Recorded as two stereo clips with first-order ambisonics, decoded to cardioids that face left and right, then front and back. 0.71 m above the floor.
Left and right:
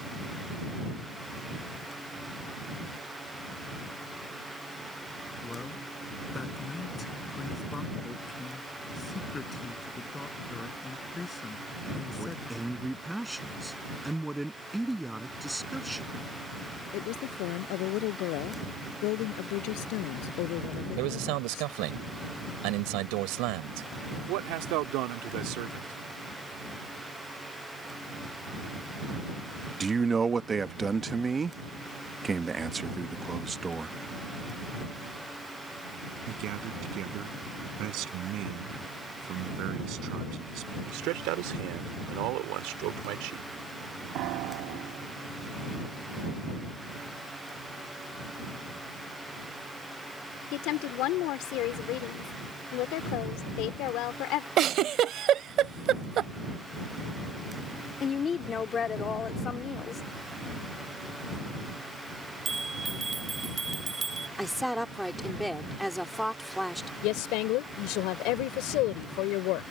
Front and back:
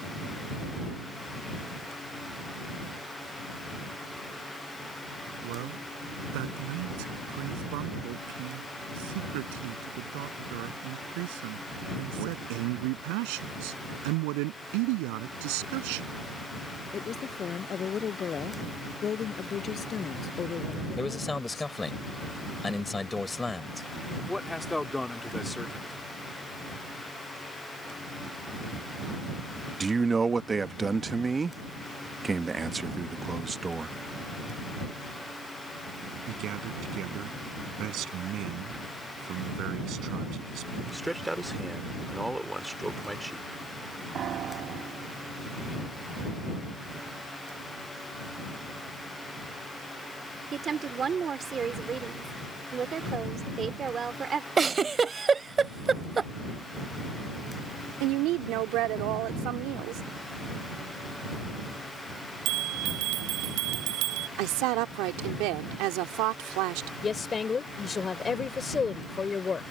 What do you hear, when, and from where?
5.4 s a man speaking: 165° left
12.2 s a man speaking: 175° right
16.9 s a woman speaking: 65° left
21.0 s a man speaking: 80° right
24.3 s a man speaking: 80° right
29.8 s a man speaking: 125° right
36.3 s a man speaking: 130° right
40.9 s a man speaking: 95° right
44.1 s a piano: 120° right
50.5 s a woman speaking: 115° left
54.6 s a giggle: 115° right
58.0 s a woman speaking: 155° left
62.5 s a bell: 165° right
64.4 s a woman speaking: straight behind
67.0 s a woman speaking: 70° left